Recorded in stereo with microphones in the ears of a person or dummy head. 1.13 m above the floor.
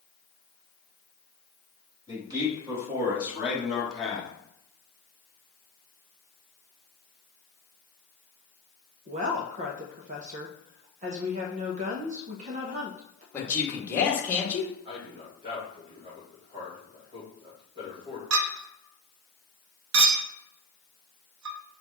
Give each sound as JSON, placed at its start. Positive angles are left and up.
{"t": 2.1, "sound": "a man speaking", "side_deg": -25, "distance_m": 2.0}
{"t": 9.1, "sound": "a woman speaking", "side_deg": -40, "distance_m": 0.6}
{"t": 13.3, "sound": "a man speaking", "side_deg": 5, "distance_m": 1.5}
{"t": 14.8, "sound": "a man speaking", "side_deg": -30, "distance_m": 1.6}
{"t": 18.3, "sound": "a clink", "side_deg": -75, "distance_m": 0.6}